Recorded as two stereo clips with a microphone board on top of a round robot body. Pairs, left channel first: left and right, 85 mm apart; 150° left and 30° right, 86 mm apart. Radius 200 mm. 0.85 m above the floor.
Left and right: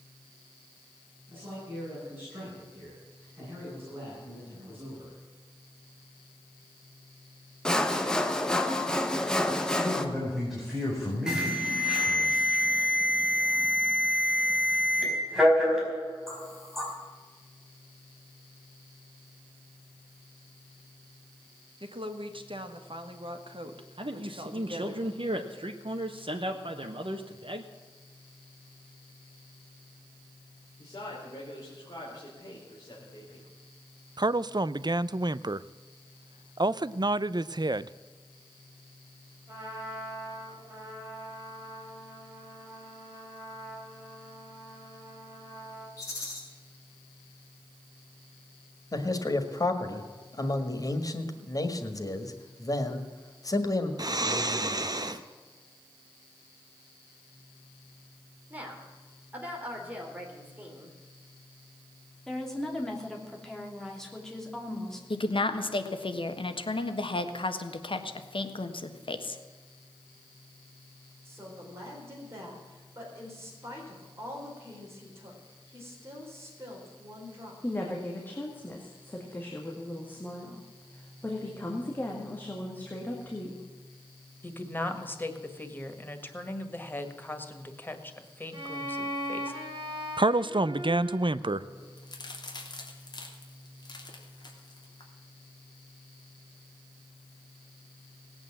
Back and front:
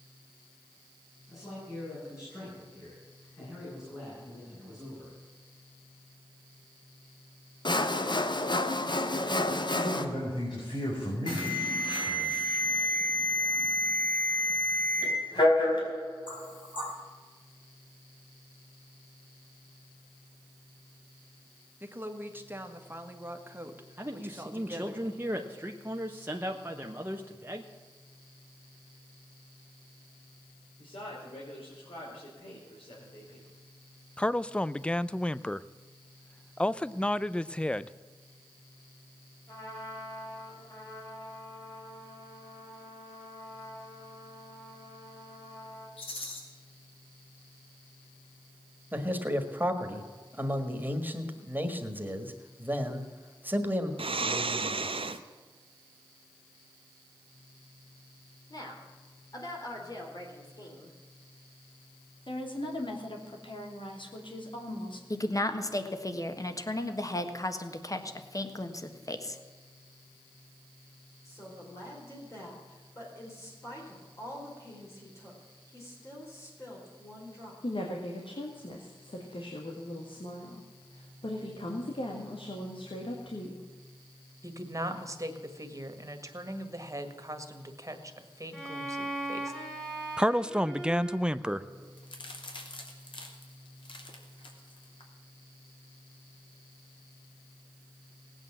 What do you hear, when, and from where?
1.3 s a man speaking: 160° right, 9.5 m
7.7 s sawing: 170° left, 1.5 m
9.7 s a man speaking: straight behind, 5 m
11.3 s an alarm: 175° right, 5 m
16.3 s knocking: 175° left, 6.5 m
21.8 s a woman speaking: 95° right, 2.0 m
24.0 s a man speaking: 95° right, 1.3 m
30.8 s a man speaking: 140° left, 4.5 m
34.2 s a man speaking: 130° right, 0.5 m
39.5 s a trumpet: 155° right, 7 m
46.0 s a rattle: 150° left, 6.5 m
48.9 s a man speaking: 40° left, 1.8 m
54.0 s snoring: 45° right, 0.8 m
58.5 s a woman speaking: 165° right, 3 m
62.3 s a woman speaking: 175° left, 3 m
65.1 s a woman speaking: 100° left, 1.6 m
71.2 s a woman speaking: 150° right, 4.5 m
77.6 s a woman speaking: 160° left, 2 m
84.4 s a woman speaking: 20° left, 1.9 m
88.5 s a violin: 125° right, 2.5 m
90.2 s a man speaking: 110° right, 0.6 m
92.0 s a crack: 130° left, 3 m